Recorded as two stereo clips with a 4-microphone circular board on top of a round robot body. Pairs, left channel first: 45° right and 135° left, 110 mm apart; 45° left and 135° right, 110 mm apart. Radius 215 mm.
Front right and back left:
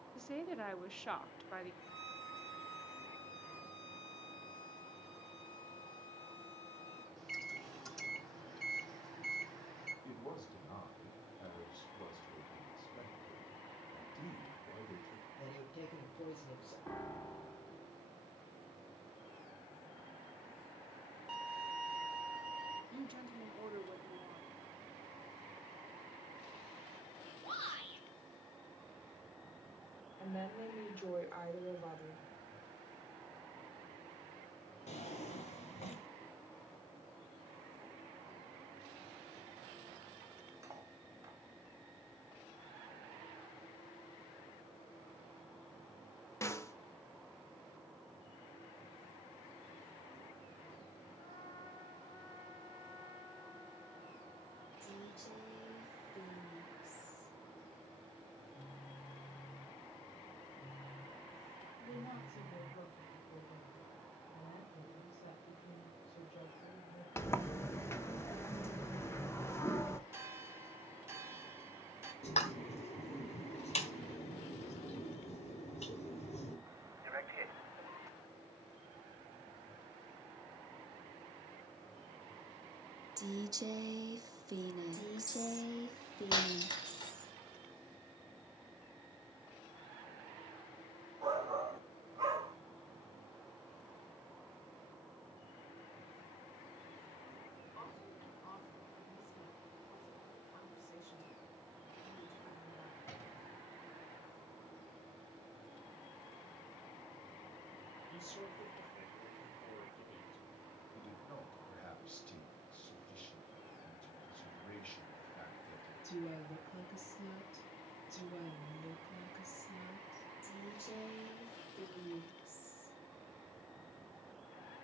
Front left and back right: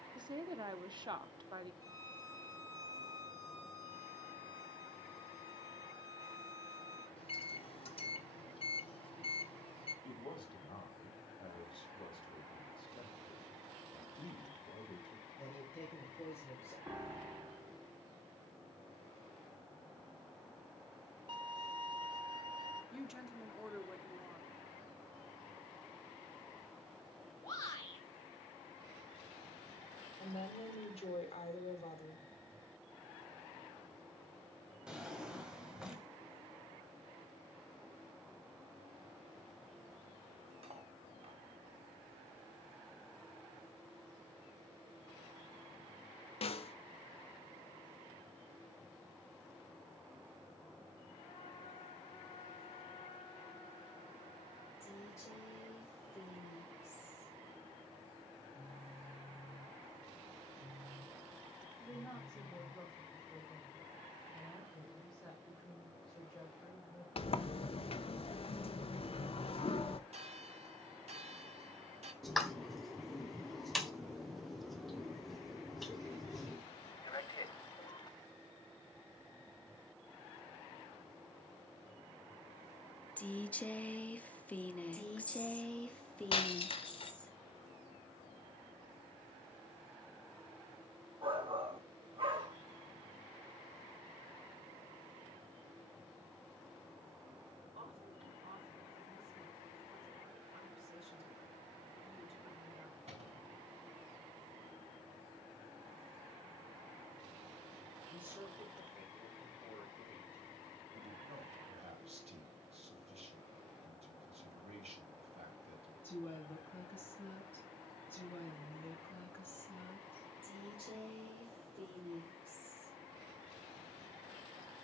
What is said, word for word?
To say that I was shocked by the It was denied, as was to have been expected. Indeed, Eldridge that he had taken the poison himself. You gentlemen order what you want. Why? And then when you enjoy either of other. D J Phoenix. He did not see Dave looking before going. Now Caitlin sat between Sir Geoffrey and her Direct hit. D J Phoenix. D J Phoenix. Often and often would Miss Nick present any conversation that needed to bring them back. He circled the finger from four to eight. He did no perhaps take sufficiently into consideration the fact that... Do I look like a slut? Do I look like a slut? D J Phoenix.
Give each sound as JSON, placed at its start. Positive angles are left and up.
{"t": 0.1, "sound": "a woman speaking", "azimuth_deg": -130, "distance_m": 1.0}
{"t": 1.8, "sound": "a violin", "azimuth_deg": -75, "distance_m": 4.0}
{"t": 7.2, "sound": "a microwave", "azimuth_deg": 40, "distance_m": 1.6}
{"t": 10.0, "sound": "a man speaking", "azimuth_deg": 5, "distance_m": 3.0}
{"t": 15.4, "sound": "a man speaking", "azimuth_deg": -20, "distance_m": 2.5}
{"t": 16.9, "sound": "a piano", "azimuth_deg": -95, "distance_m": 1.4}
{"t": 21.3, "sound": "a violin", "azimuth_deg": -145, "distance_m": 1.7}
{"t": 22.9, "sound": "a woman speaking", "azimuth_deg": 140, "distance_m": 1.2}
{"t": 27.4, "sound": "a shout", "azimuth_deg": -15, "distance_m": 3.5}
{"t": 30.2, "sound": "a woman speaking", "azimuth_deg": 30, "distance_m": 2.5}
{"t": 34.9, "sound": "a drawer", "azimuth_deg": -55, "distance_m": 1.7}
{"t": 40.6, "sound": "cutlery clinking", "azimuth_deg": -165, "distance_m": 1.7}
{"t": 46.4, "sound": "a snare drum", "azimuth_deg": 20, "distance_m": 0.9}
{"t": 51.2, "sound": "a trumpet", "azimuth_deg": 0, "distance_m": 3.0}
{"t": 54.8, "sound": "a woman speaking", "azimuth_deg": -20, "distance_m": 2.5}
{"t": 58.3, "sound": "a phone buzzing", "azimuth_deg": 25, "distance_m": 1.0}
{"t": 61.8, "sound": "a woman speaking", "azimuth_deg": -40, "distance_m": 2.5}
{"t": 67.2, "sound": "a sliding door", "azimuth_deg": 20, "distance_m": 1.0}
{"t": 70.1, "sound": "a bell", "azimuth_deg": -155, "distance_m": 1.5}
{"t": 72.2, "sound": "a pop", "azimuth_deg": -45, "distance_m": 1.7}
{"t": 76.7, "sound": "a man speaking", "azimuth_deg": 80, "distance_m": 1.5}
{"t": 83.2, "sound": "a woman speaking", "azimuth_deg": 115, "distance_m": 1.0}
{"t": 84.9, "sound": "a woman speaking", "azimuth_deg": -30, "distance_m": 1.3}
{"t": 86.3, "sound": "breaking glass", "azimuth_deg": 5, "distance_m": 1.4}
{"t": 91.2, "sound": "a shout", "azimuth_deg": -170, "distance_m": 2.5}
{"t": 97.8, "sound": "a woman speaking", "azimuth_deg": -110, "distance_m": 5.5}
{"t": 103.1, "sound": "a cupboard door", "azimuth_deg": -110, "distance_m": 5.5}
{"t": 108.1, "sound": "a man speaking", "azimuth_deg": -65, "distance_m": 4.0}
{"t": 110.9, "sound": "a man speaking", "azimuth_deg": -125, "distance_m": 4.0}
{"t": 116.0, "sound": "a woman speaking", "azimuth_deg": -30, "distance_m": 5.0}
{"t": 120.4, "sound": "a woman speaking", "azimuth_deg": -110, "distance_m": 2.5}